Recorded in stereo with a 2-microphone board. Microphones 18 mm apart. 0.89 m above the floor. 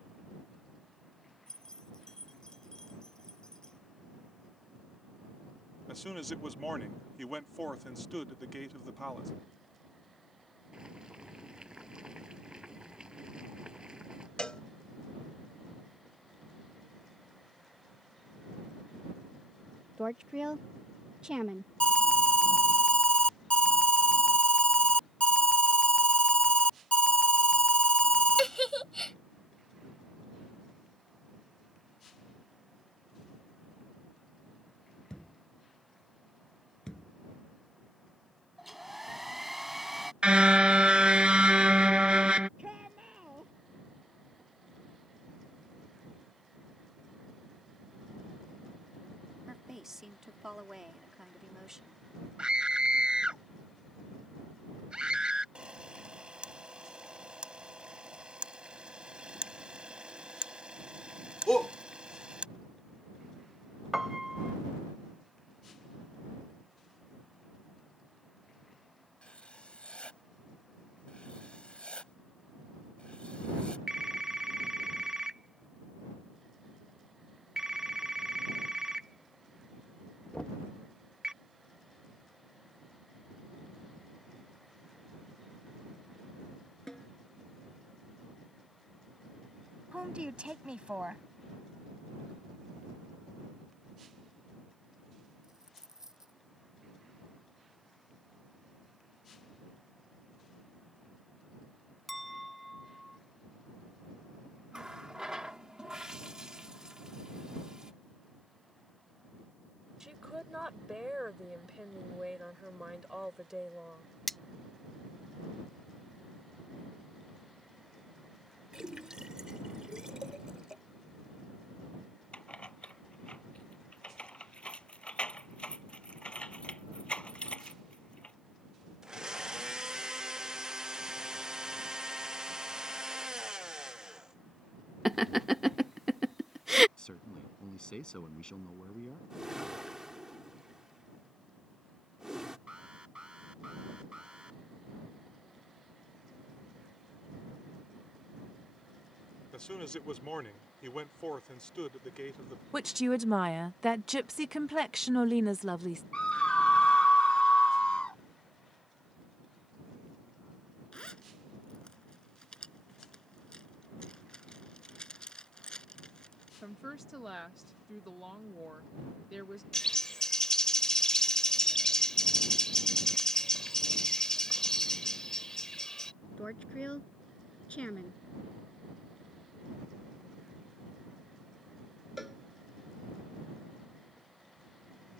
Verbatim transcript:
As soon as it was morning, he went forth and stood at the gate of the palace. Dorchgreel, Chairman. Seemed to fall away in a kind of emotion. Oh! Whom do you take me for? She could not bear the impending weight on her mind all the day long. Certainly. Only say so and we shall know where we are. As soon as it was morning, he went forth and stood at the gate of the... Which do you admire? That gypsy complexion or Lena's lovely... From first to last, through the long war, there was... Dorchgreel, Chairman.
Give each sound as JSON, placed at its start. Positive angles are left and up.
{"t": 1.5, "sound": "keys jangling", "side_deg": 50}
{"t": 5.9, "sound": "a man speaking", "side_deg": 0}
{"t": 10.7, "sound": "boiling", "side_deg": -45}
{"t": 14.4, "sound": "a cowbell", "side_deg": 50}
{"t": 20.0, "sound": "a woman speaking", "side_deg": -50}
{"t": 21.8, "sound": "an alarm", "side_deg": 75}
{"t": 28.4, "sound": "a giggle", "side_deg": 35}
{"t": 35.1, "sound": "a thud", "side_deg": 40}
{"t": 38.6, "sound": "a hair dryer", "side_deg": -5}
{"t": 40.2, "sound": "a car horn", "side_deg": -70}
{"t": 42.6, "sound": "a shout", "side_deg": -55}
{"t": 49.5, "sound": "a woman speaking", "side_deg": -30}
{"t": 52.4, "sound": "a scream", "side_deg": -65}
{"t": 55.5, "sound": "a camera shutter", "side_deg": -70}
{"t": 61.5, "sound": "a shout", "side_deg": 45}
{"t": 63.9, "sound": "a piano", "side_deg": -30}
{"t": 69.2, "sound": "writing", "side_deg": 85}
{"t": 73.9, "sound": "a phone ringing", "side_deg": -40}
{"t": 80.3, "sound": "knocking", "side_deg": 60}
{"t": 86.9, "sound": "a snare drum", "side_deg": 20}
{"t": 89.9, "sound": "a woman speaking", "side_deg": -70}
{"t": 95.4, "sound": "a dropped coin", "side_deg": -20}
{"t": 102.1, "sound": "a clink", "side_deg": -10}
{"t": 104.7, "sound": "a running tap", "side_deg": -50}
{"t": 110.0, "sound": "a woman speaking", "side_deg": -20}
{"t": 114.3, "sound": "cutlery clinking", "side_deg": 20}
{"t": 118.7, "sound": "a splash", "side_deg": -50}
{"t": 122.3, "sound": "keys jangling", "side_deg": 80}
{"t": 129.0, "sound": "a blender", "side_deg": -30}
{"t": 135.1, "sound": "laughter", "side_deg": -20}
{"t": 137.0, "sound": "a man speaking", "side_deg": 55}
{"t": 139.3, "sound": "a whoosh", "side_deg": -25}
{"t": 142.7, "sound": "an alarm", "side_deg": -50}
{"t": 149.5, "sound": "a man speaking", "side_deg": 55}
{"t": 152.7, "sound": "a woman speaking", "side_deg": -25}
{"t": 156.1, "sound": "a scream", "side_deg": 70}
{"t": 160.9, "sound": "a zipper", "side_deg": 55}
{"t": 166.6, "sound": "a woman speaking", "side_deg": -25}
{"t": 169.7, "sound": "a bird", "side_deg": 30}
{"t": 176.4, "sound": "a woman speaking", "side_deg": 85}
{"t": 182.2, "sound": "a cowbell", "side_deg": 0}